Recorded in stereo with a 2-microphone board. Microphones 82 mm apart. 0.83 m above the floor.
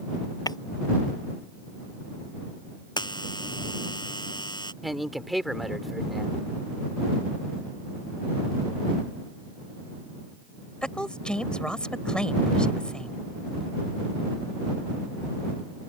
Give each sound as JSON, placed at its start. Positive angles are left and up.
{"t": 0.5, "sound": "breaking glass", "side_deg": 50}
{"t": 3.0, "sound": "a bell", "side_deg": 65}
{"t": 4.8, "sound": "a man speaking", "side_deg": 0}
{"t": 10.8, "sound": "a woman speaking", "side_deg": 10}